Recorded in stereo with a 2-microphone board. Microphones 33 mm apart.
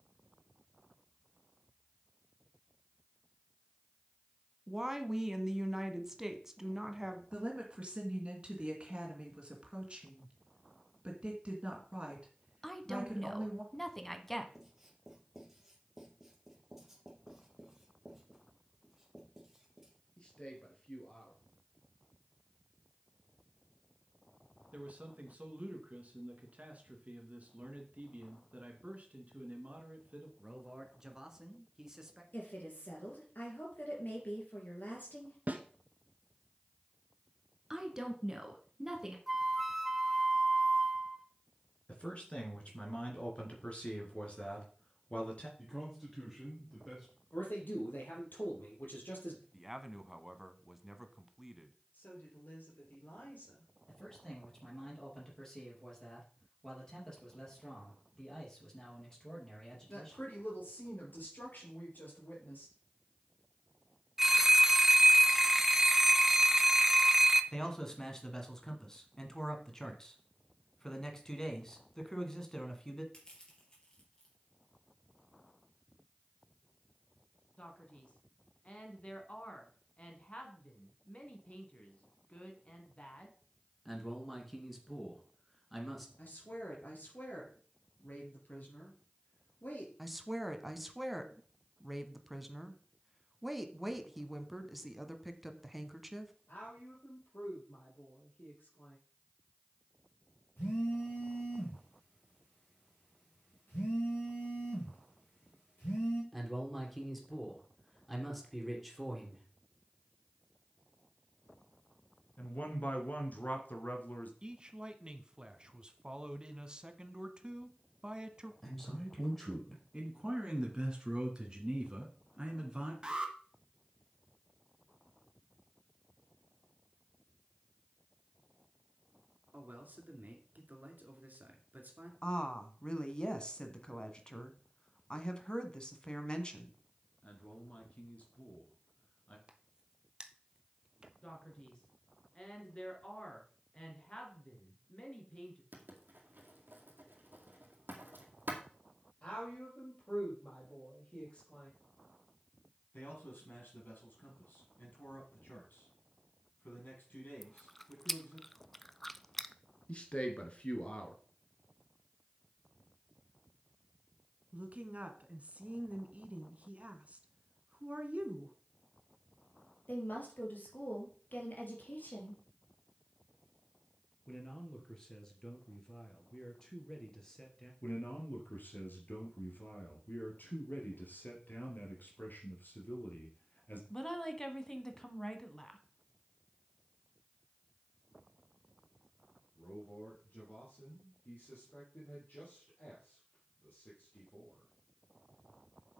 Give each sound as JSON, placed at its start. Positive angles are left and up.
{"t": 4.7, "sound": "a woman speaking", "side_deg": -10, "distance_m": 1.1}
{"t": 7.3, "sound": "a woman speaking", "side_deg": -30, "distance_m": 1.9}
{"t": 12.6, "sound": "a woman speaking", "side_deg": 10, "distance_m": 1.1}
{"t": 14.6, "sound": "writing", "side_deg": -5, "distance_m": 2.5}
{"t": 20.2, "sound": "a man speaking", "side_deg": 30, "distance_m": 3.5}
{"t": 24.7, "sound": "a man speaking", "side_deg": -45, "distance_m": 2.5}
{"t": 30.4, "sound": "a man speaking", "side_deg": -15, "distance_m": 1.7}
{"t": 32.3, "sound": "a woman speaking", "side_deg": 60, "distance_m": 4.0}
{"t": 35.5, "sound": "a snare drum", "side_deg": -50, "distance_m": 1.5}
{"t": 37.7, "sound": "a woman speaking", "side_deg": -15, "distance_m": 1.8}
{"t": 39.3, "sound": "a flute", "side_deg": -10, "distance_m": 1.2}
{"t": 41.9, "sound": "a man speaking", "side_deg": 40, "distance_m": 3.0}
{"t": 45.6, "sound": "a man speaking", "side_deg": 10, "distance_m": 3.0}
{"t": 47.3, "sound": "a man speaking", "side_deg": 75, "distance_m": 4.0}
{"t": 49.5, "sound": "a man speaking", "side_deg": -10, "distance_m": 1.1}
{"t": 51.9, "sound": "a woman speaking", "side_deg": 60, "distance_m": 4.5}
{"t": 53.9, "sound": "a man speaking", "side_deg": 25, "distance_m": 4.0}
{"t": 59.9, "sound": "a woman speaking", "side_deg": 70, "distance_m": 4.5}
{"t": 64.2, "sound": "a phone ringing", "side_deg": -10, "distance_m": 0.8}
{"t": 67.5, "sound": "a man speaking", "side_deg": 20, "distance_m": 1.6}
{"t": 73.1, "sound": "crushing", "side_deg": 30, "distance_m": 4.0}
{"t": 77.6, "sound": "a man speaking", "side_deg": 40, "distance_m": 2.0}
{"t": 83.8, "sound": "a man speaking", "side_deg": 0, "distance_m": 2.5}
{"t": 86.2, "sound": "a woman speaking", "side_deg": 65, "distance_m": 3.5}
{"t": 90.0, "sound": "a woman speaking", "side_deg": 0, "distance_m": 1.1}
{"t": 96.5, "sound": "a woman speaking", "side_deg": 75, "distance_m": 5.5}
{"t": 100.6, "sound": "a phone buzzing", "side_deg": 80, "distance_m": 4.5}
{"t": 106.3, "sound": "a man speaking", "side_deg": 5, "distance_m": 3.5}
{"t": 112.4, "sound": "a man speaking", "side_deg": 55, "distance_m": 1.9}
{"t": 114.4, "sound": "a man speaking", "side_deg": -25, "distance_m": 1.1}
{"t": 118.6, "sound": "a man speaking", "side_deg": 10, "distance_m": 4.0}
{"t": 119.9, "sound": "a man speaking", "side_deg": -20, "distance_m": 2.0}
{"t": 123.0, "sound": "an alarm", "side_deg": -25, "distance_m": 1.7}
{"t": 129.5, "sound": "a man speaking", "side_deg": -60, "distance_m": 2.5}
{"t": 132.2, "sound": "a woman speaking", "side_deg": 30, "distance_m": 1.3}
{"t": 137.2, "sound": "a man speaking", "side_deg": 50, "distance_m": 2.5}
{"t": 139.5, "sound": "a crack", "side_deg": -25, "distance_m": 0.9}
{"t": 141.2, "sound": "a man speaking", "side_deg": 30, "distance_m": 3.0}
{"t": 145.7, "sound": "writing", "side_deg": -80, "distance_m": 2.0}
{"t": 149.2, "sound": "a woman speaking", "side_deg": 35, "distance_m": 5.5}
{"t": 152.9, "sound": "a man speaking", "side_deg": 70, "distance_m": 6.0}
{"t": 157.4, "sound": "chewing", "side_deg": 10, "distance_m": 0.5}
{"t": 159.9, "sound": "a man speaking", "side_deg": 40, "distance_m": 1.9}
{"t": 164.5, "sound": "a woman speaking", "side_deg": -45, "distance_m": 1.5}
{"t": 169.9, "sound": "a woman speaking", "side_deg": 65, "distance_m": 3.0}
{"t": 174.3, "sound": "a man speaking", "side_deg": 20, "distance_m": 2.5}
{"t": 177.8, "sound": "a man speaking", "side_deg": 70, "distance_m": 3.0}
{"t": 183.9, "sound": "a woman speaking", "side_deg": 20, "distance_m": 1.2}
{"t": 189.6, "sound": "a man speaking", "side_deg": 70, "distance_m": 4.5}